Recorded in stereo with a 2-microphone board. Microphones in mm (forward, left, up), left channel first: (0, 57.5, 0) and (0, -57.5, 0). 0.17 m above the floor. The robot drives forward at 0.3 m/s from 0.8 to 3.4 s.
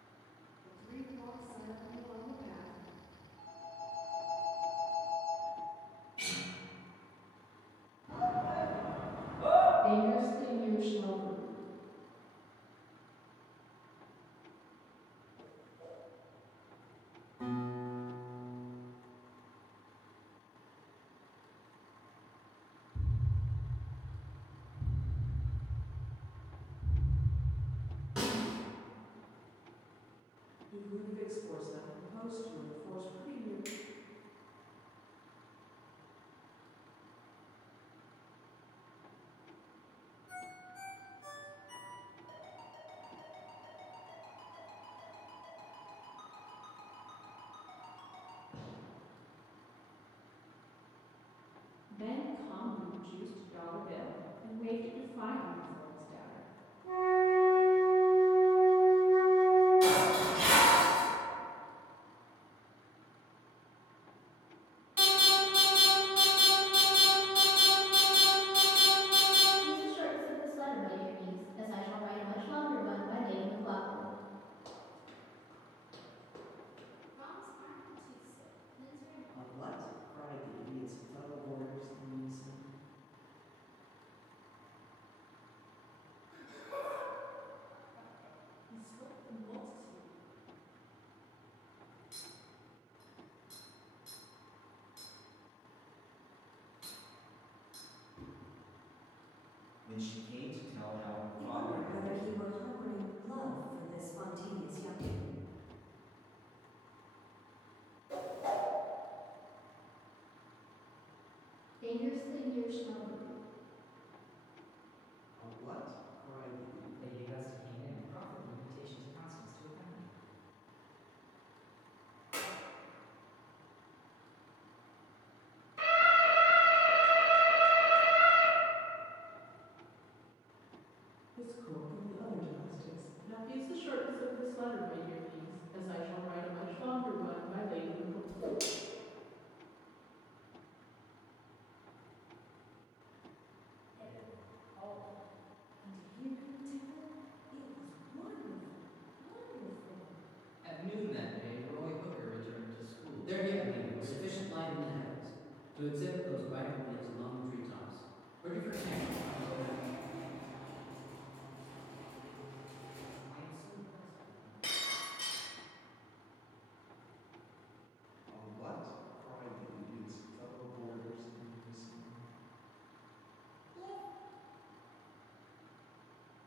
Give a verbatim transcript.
Three walk silently along the path. Dangerously near smoker. The Ludwig's force that proposed to a force pretty near. Then calmly produced a dollar bill and waved it defiantly before his daughter. When she came to tell how her father whether he were harboring love for this spontaneous youngling. Dangerously near smoker. A what? Cried the Lady Augusta came in and proffered an invitation to Constance to accompany. This cool from the other domestics. Now use the shortness of this letter, my dear niece, as I shall write a much longer one by Lady Augusta. To exhibit those bright wings among the treetops. Ready for camera. I am so on what? Cried the idiot's fellow boarders in unison.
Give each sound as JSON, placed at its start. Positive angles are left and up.
{"t": 0.6, "sound": "a woman speaking", "side_deg": 0, "distance_m": 1.1}
{"t": 3.4, "sound": "a phone ringing", "side_deg": 5, "distance_m": 0.6}
{"t": 6.2, "sound": "a guitar", "side_deg": 45, "distance_m": 1.7}
{"t": 8.1, "sound": "a shout", "side_deg": -20, "distance_m": 1.6}
{"t": 9.8, "sound": "a woman speaking", "side_deg": 15, "distance_m": 1.4}
{"t": 15.4, "sound": "a whoosh", "side_deg": -10, "distance_m": 1.2}
{"t": 17.4, "sound": "a guitar", "side_deg": -20, "distance_m": 1.0}
{"t": 22.9, "sound": "an explosion", "side_deg": 20, "distance_m": 0.6}
{"t": 28.2, "sound": "a snare drum", "side_deg": -5, "distance_m": 0.9}
{"t": 30.7, "sound": "a woman speaking", "side_deg": -25, "distance_m": 1.3}
{"t": 33.6, "sound": "a finger snap", "side_deg": 0, "distance_m": 0.9}
{"t": 40.3, "sound": "a ringtone", "side_deg": 45, "distance_m": 1.3}
{"t": 42.3, "sound": "a ringtone", "side_deg": 45, "distance_m": 0.7}
{"t": 48.5, "sound": "a gunshot", "side_deg": 20, "distance_m": 0.7}
{"t": 51.9, "sound": "a woman speaking", "side_deg": -20, "distance_m": 1.6}
{"t": 56.8, "sound": "a flute", "side_deg": 45, "distance_m": 0.9}
{"t": 59.8, "sound": "dishes clattering", "side_deg": 5, "distance_m": 1.3}
{"t": 65.0, "sound": "an alarm", "side_deg": -15, "distance_m": 1.3}
{"t": 69.6, "sound": "a woman speaking", "side_deg": 45, "distance_m": 2.0}
{"t": 74.7, "sound": "running footsteps", "side_deg": 65, "distance_m": 1.4}
{"t": 77.2, "sound": "a woman speaking", "side_deg": -25, "distance_m": 1.0}
{"t": 79.3, "sound": "a woman speaking", "side_deg": 35, "distance_m": 1.2}
{"t": 86.3, "sound": "laughter", "side_deg": 0, "distance_m": 1.0}
{"t": 88.7, "sound": "a woman speaking", "side_deg": 10, "distance_m": 1.3}
{"t": 92.1, "sound": "a clink", "side_deg": -10, "distance_m": 1.0}
{"t": 98.2, "sound": "a thud", "side_deg": -20, "distance_m": 0.8}
{"t": 99.8, "sound": "a man speaking", "side_deg": -20, "distance_m": 1.7}
{"t": 101.4, "sound": "a woman speaking", "side_deg": 25, "distance_m": 1.0}
{"t": 105.0, "sound": "a thud", "side_deg": 45, "distance_m": 1.0}
{"t": 108.1, "sound": "a whoosh", "side_deg": -20, "distance_m": 1.8}
{"t": 111.8, "sound": "a woman speaking", "side_deg": 25, "distance_m": 1.6}
{"t": 115.4, "sound": "a woman speaking", "side_deg": 5, "distance_m": 1.1}
{"t": 117.0, "sound": "a man speaking", "side_deg": 5, "distance_m": 1.5}
{"t": 122.3, "sound": "a clap", "side_deg": 20, "distance_m": 0.8}
{"t": 125.8, "sound": "a scream", "side_deg": -30, "distance_m": 1.1}
{"t": 131.4, "sound": "a woman speaking", "side_deg": -5, "distance_m": 2.0}
{"t": 133.5, "sound": "a woman speaking", "side_deg": -10, "distance_m": 1.1}
{"t": 138.3, "sound": "a whoosh", "side_deg": 5, "distance_m": 1.1}
{"t": 143.9, "sound": "a woman speaking", "side_deg": -10, "distance_m": 1.2}
{"t": 145.8, "sound": "a woman speaking", "side_deg": 25, "distance_m": 1.6}
{"t": 150.6, "sound": "a man speaking", "side_deg": -5, "distance_m": 1.0}
{"t": 153.3, "sound": "a man speaking", "side_deg": 0, "distance_m": 1.7}
{"t": 158.7, "sound": "a squeak", "side_deg": -15, "distance_m": 0.7}
{"t": 163.3, "sound": "a man speaking", "side_deg": 15, "distance_m": 1.1}
{"t": 164.6, "sound": "breaking glass", "side_deg": 55, "distance_m": 0.7}
{"t": 168.3, "sound": "a woman speaking", "side_deg": -5, "distance_m": 2.0}
{"t": 173.7, "sound": "a child speaking", "side_deg": -20, "distance_m": 1.4}